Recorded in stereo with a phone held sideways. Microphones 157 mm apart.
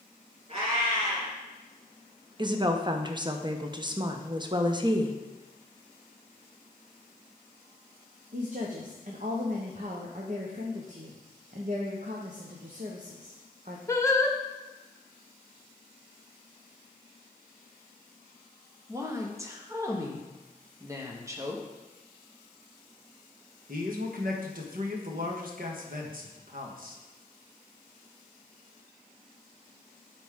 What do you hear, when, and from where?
0.5 s a cat meowing: 35° right (ahead or behind), 3 m
2.4 s a woman speaking: 30° right (ahead or behind), 0.7 m
8.3 s a woman speaking: 55° right (ahead or behind), 0.8 m
13.9 s singing: 20° left (ahead or behind), 0.6 m
18.9 s a woman speaking: 20° right (ahead or behind), 0.8 m
23.7 s a man speaking: 65° right (ahead or behind), 1.2 m